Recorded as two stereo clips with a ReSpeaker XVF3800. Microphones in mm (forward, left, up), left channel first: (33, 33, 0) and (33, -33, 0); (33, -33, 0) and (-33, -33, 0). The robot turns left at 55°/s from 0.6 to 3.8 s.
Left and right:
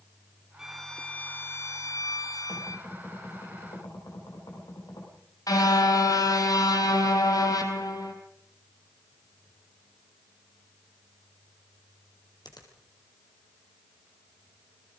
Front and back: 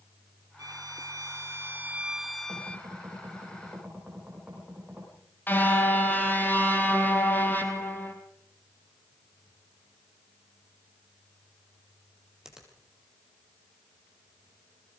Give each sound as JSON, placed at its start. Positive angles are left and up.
{"t": 0.6, "sound": "a violin", "azimuth_deg": -175, "distance_m": 1.0}
{"t": 2.5, "sound": "knocking", "azimuth_deg": 175, "distance_m": 7.5}
{"t": 5.5, "sound": "a car horn", "azimuth_deg": 60, "distance_m": 3.0}
{"t": 12.4, "sound": "a finger snap", "azimuth_deg": 95, "distance_m": 4.0}